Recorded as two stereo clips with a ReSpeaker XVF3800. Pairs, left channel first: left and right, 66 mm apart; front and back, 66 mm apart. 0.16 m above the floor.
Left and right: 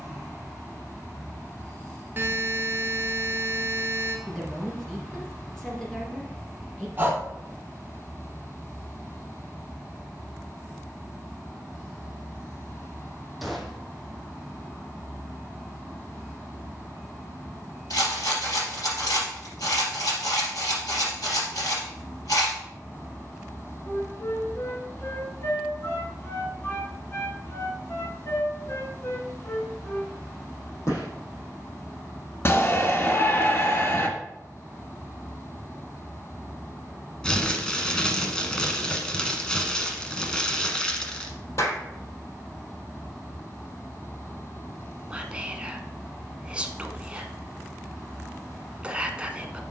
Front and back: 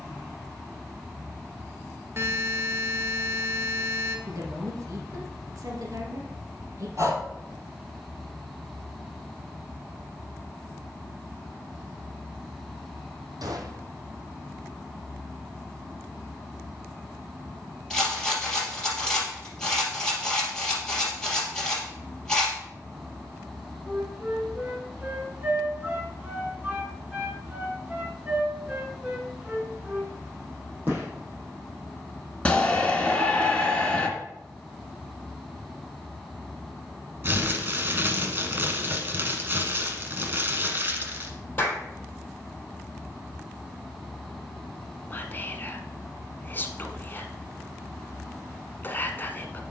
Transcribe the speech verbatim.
"The monks eat them?" said the gardener. "Hey." Manera es tuya. Trata de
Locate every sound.
2.2 s a buzzer: 140° right, 1.2 m
4.3 s a woman speaking: 170° left, 3 m
7.0 s breathing: 150° right, 2 m
13.4 s a gunshot: straight behind, 1.1 m
17.9 s a rattle: 80° left, 3.5 m
23.9 s a flute: 120° left, 1.9 m
30.9 s a gunshot: 125° left, 4.5 m
32.5 s a shout: 60° left, 1.8 m
37.2 s crumpling: 160° left, 1.3 m
41.6 s a clap: 60° left, 3 m
45.1 s whispering: 30° right, 1.2 m